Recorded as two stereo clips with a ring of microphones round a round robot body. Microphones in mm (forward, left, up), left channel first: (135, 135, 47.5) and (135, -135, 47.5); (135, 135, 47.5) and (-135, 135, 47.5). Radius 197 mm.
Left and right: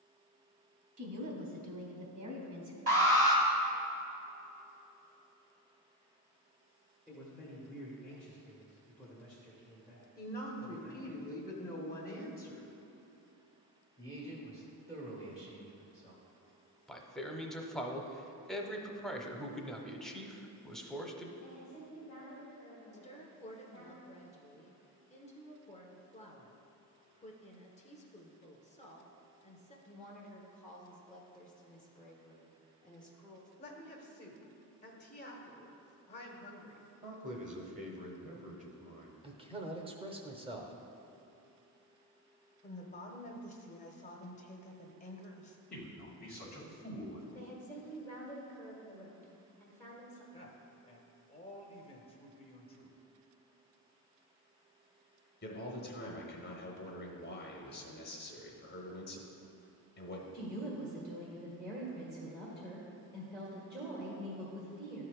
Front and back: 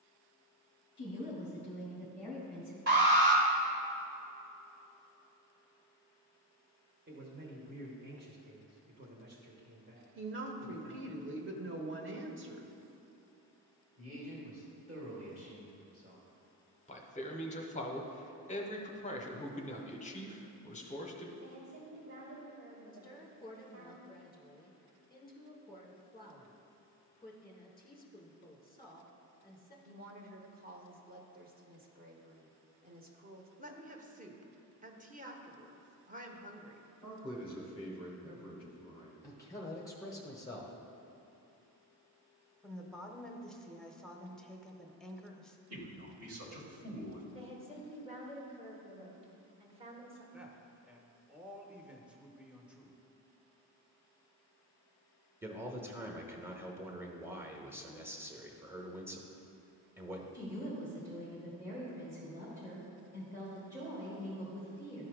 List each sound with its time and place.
1.0 s a woman speaking: 60° right, 2 m; by 2.8 s 95° right, 2 m
2.9 s an alarm: 140° right, 1.8 m
7.1 s a man speaking: 175° left, 1.0 m
10.2 s a woman speaking: 165° left, 1.1 m
14.0 s a man speaking: 140° right, 1.6 m
16.9 s a man speaking: 5° left, 0.8 m
21.4 s a woman speaking: 160° left, 1.8 m
22.9 s a woman speaking: 55° left, 1.4 m
29.9 s a woman speaking: 175° left, 1.1 m
33.6 s a woman speaking: 140° left, 1.0 m
37.0 s a man speaking: 55° right, 1.3 m
39.2 s a man speaking: 55° right, 0.9 m
42.6 s a woman speaking: 85° left, 0.9 m
45.7 s a man speaking: 175° left, 2 m
47.3 s a woman speaking: 155° left, 1.5 m
50.3 s a man speaking: 100° left, 0.9 m
55.4 s a man speaking: 105° left, 1.1 m
60.3 s a woman speaking: 105° right, 1.7 m